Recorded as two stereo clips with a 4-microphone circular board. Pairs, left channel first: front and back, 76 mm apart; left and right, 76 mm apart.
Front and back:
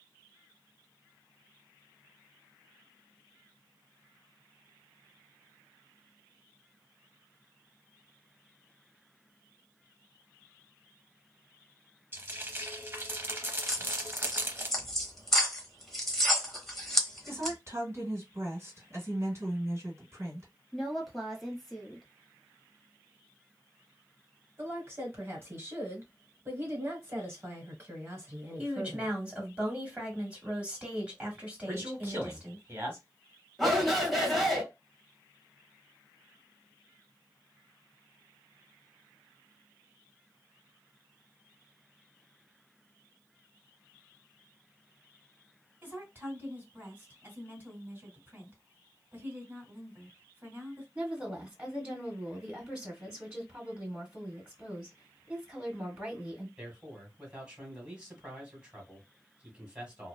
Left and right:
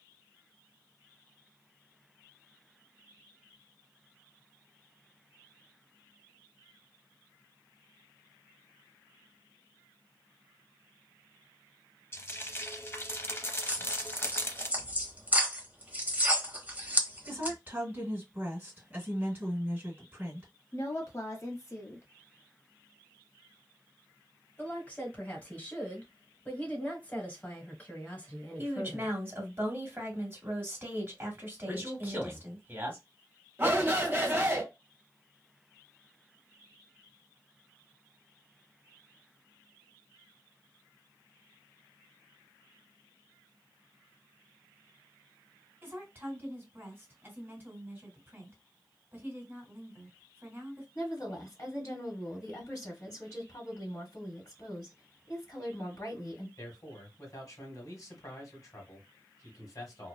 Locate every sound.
12.1 s frying: 135° left, 0.6 m
13.7 s tearing paper: 80° right, 0.9 m
17.3 s a woman speaking: 150° right, 1.8 m
20.7 s a woman speaking: 90° left, 1.2 m
24.6 s a woman speaking: 150° left, 1.1 m
28.6 s a woman speaking: 120° right, 1.6 m
31.7 s a man speaking: 140° right, 1.5 m
33.6 s a shout: 90° right, 1.2 m
45.8 s a woman speaking: 135° right, 2 m
51.0 s a woman speaking: 115° left, 1.7 m
56.6 s a man speaking: 105° left, 1.7 m